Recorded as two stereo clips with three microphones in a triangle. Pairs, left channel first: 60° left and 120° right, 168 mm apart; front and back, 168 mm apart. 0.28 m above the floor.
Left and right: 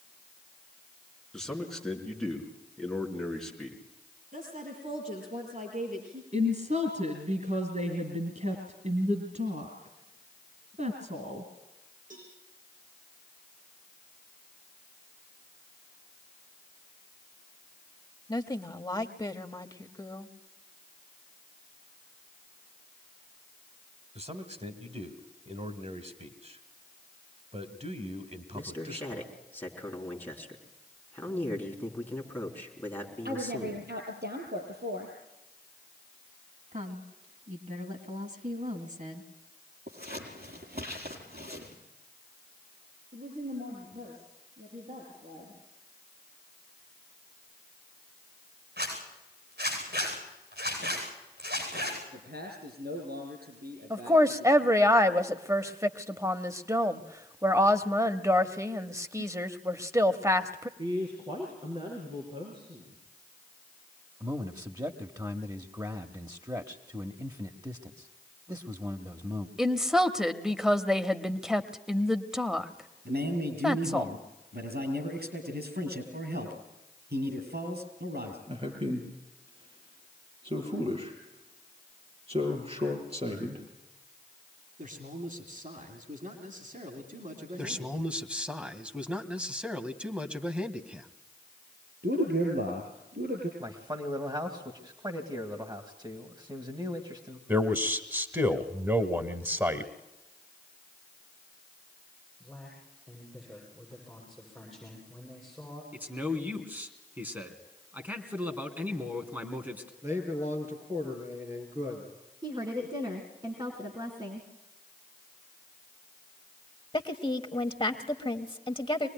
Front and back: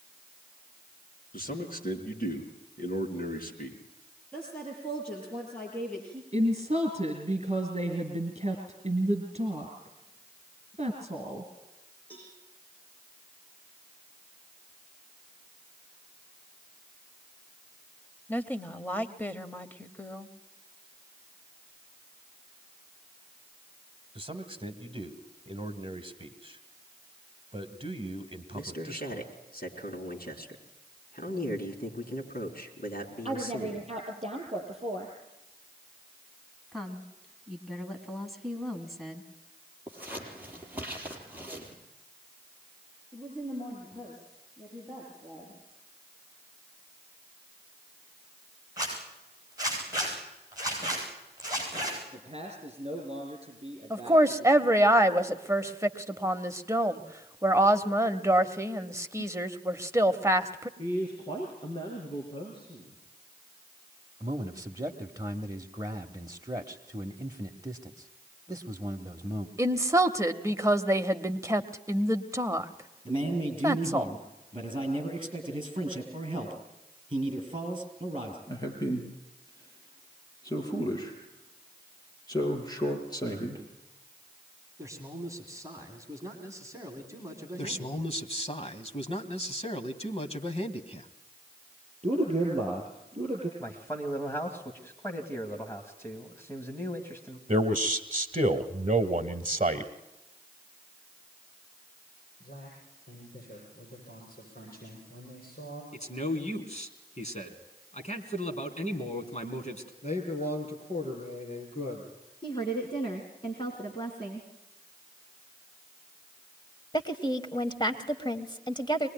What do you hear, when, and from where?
1.3 s a man speaking: 25° right, 4 m
4.3 s a woman speaking: 85° right, 5.5 m
6.3 s a woman speaking: 145° right, 2.5 m
12.1 s a cowbell: 80° right, 8.5 m
18.3 s a woman speaking: 65° left, 1.1 m
24.1 s a man speaking: 140° right, 1.6 m
28.5 s a man speaking: 20° right, 3.5 m
33.2 s a woman speaking: 125° right, 7 m
36.7 s a woman speaking: 90° right, 2.5 m
39.9 s scissors: 100° right, 4 m
43.1 s a woman speaking: 90° right, 7.5 m
48.8 s a zipper: 110° right, 9.5 m
52.1 s a man speaking: 130° right, 6 m
53.9 s a woman speaking: 145° right, 1.0 m
60.8 s a man speaking: 60° right, 4.5 m
64.2 s a man speaking: 145° right, 1.1 m
69.6 s a woman speaking: 160° left, 0.9 m
73.0 s a man speaking: 125° right, 5.5 m
78.5 s a man speaking: 65° right, 5.5 m
84.8 s a man speaking: 115° right, 2.5 m
87.6 s a man speaking: 40° right, 1.6 m
92.0 s a man speaking: 130° right, 6 m
93.6 s a man speaking: 70° right, 1.9 m
97.5 s a man speaking: straight behind, 1.1 m
102.4 s a man speaking: 30° right, 8 m
105.9 s a man speaking: 40° right, 2.5 m
110.0 s a man speaking: 45° right, 4 m
112.4 s a woman speaking: 60° right, 2.5 m
116.9 s a woman speaking: 35° left, 1.4 m